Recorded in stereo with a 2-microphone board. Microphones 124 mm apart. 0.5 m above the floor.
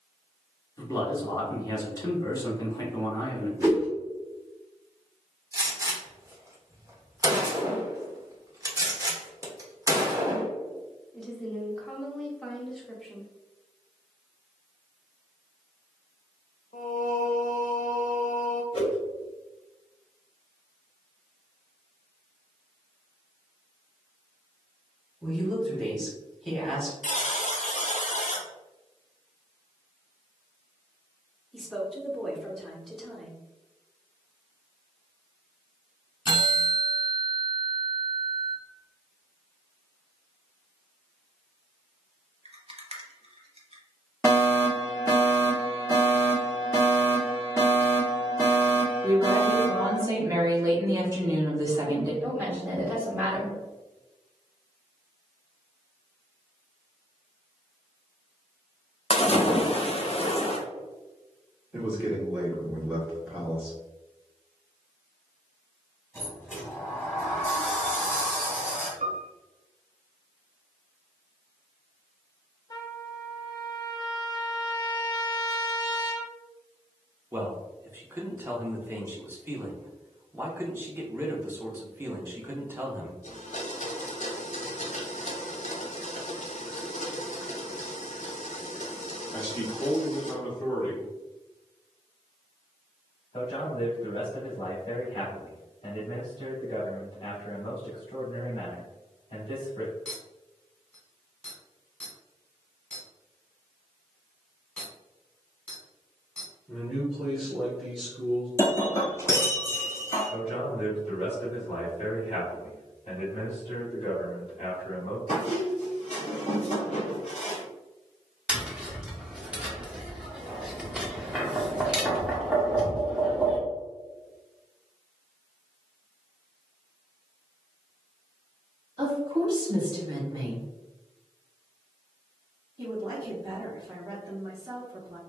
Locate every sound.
0.8 s a man speaking: 25° left (ahead or behind), 1.2 m
3.6 s a whoosh: 20° right (ahead or behind), 1.2 m
5.5 s a gunshot: 25° right (ahead or behind), 1.0 m
11.1 s a woman speaking: centre (ahead or behind), 0.8 m
16.7 s singing: 80° left, 0.6 m
18.7 s a whoosh: 45° left (ahead or behind), 2.0 m
25.2 s a woman speaking: 5° left (ahead or behind), 1.5 m
27.0 s a buzzer: 70° left (ahead or behind), 0.8 m
31.5 s a woman speaking: centre (ahead or behind), 0.9 m
36.2 s a bell: 40° left (ahead or behind), 2.0 m
42.5 s a rattle: 50° right (ahead or behind), 0.7 m
44.2 s a fire alarm: 20° left (ahead or behind), 1.7 m
49.0 s a woman speaking: 25° right (ahead or behind), 0.7 m
52.2 s a woman speaking: 15° right (ahead or behind), 1.7 m
59.1 s a splash: 50° left (ahead or behind), 0.6 m
61.7 s a man speaking: 10° right (ahead or behind), 1.4 m
66.2 s a sliding door: 15° left (ahead or behind), 1.4 m
69.0 s a piano: 75° right (ahead or behind), 0.6 m
72.7 s a trumpet: 30° left (ahead or behind), 0.5 m
77.3 s a man speaking: 15° right (ahead or behind), 0.7 m
83.2 s a blender: 70° left (ahead or behind), 0.8 m
89.3 s a man speaking: 15° left (ahead or behind), 0.8 m
93.3 s a man speaking: 45° left (ahead or behind), 1.8 m
100.0 s a clink: 10° left (ahead or behind), 1.5 m
106.7 s a man speaking: 5° left (ahead or behind), 1.6 m
108.6 s breaking glass: 20° left (ahead or behind), 0.8 m
110.3 s a man speaking: 55° left (ahead or behind), 2.0 m
115.3 s a squeak: 55° left (ahead or behind), 2.0 m
118.5 s tapping: 10° right (ahead or behind), 0.9 m
129.0 s a woman speaking: 35° right (ahead or behind), 1.3 m
132.8 s a woman speaking: 25° right (ahead or behind), 0.9 m